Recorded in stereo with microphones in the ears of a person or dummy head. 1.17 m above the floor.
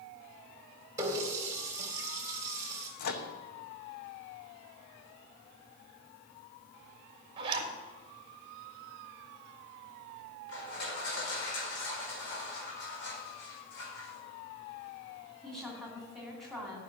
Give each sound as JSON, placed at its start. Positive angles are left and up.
{"t": 1.0, "sound": "a running tap", "side_deg": -15, "distance_m": 2.5}
{"t": 3.0, "sound": "a microwave", "side_deg": 50, "distance_m": 0.9}
{"t": 7.4, "sound": "a zipper", "side_deg": -30, "distance_m": 1.5}
{"t": 10.5, "sound": "crushing", "side_deg": 75, "distance_m": 4.5}
{"t": 15.4, "sound": "a woman speaking", "side_deg": 0, "distance_m": 2.5}